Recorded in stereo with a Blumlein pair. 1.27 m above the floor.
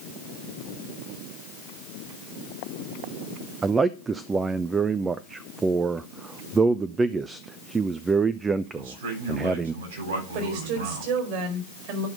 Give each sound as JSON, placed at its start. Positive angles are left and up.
{"t": 3.6, "sound": "a man speaking", "azimuth_deg": -15, "distance_m": 0.6}
{"t": 8.7, "sound": "a man speaking", "azimuth_deg": -60, "distance_m": 8.5}
{"t": 10.3, "sound": "a woman speaking", "azimuth_deg": -45, "distance_m": 5.0}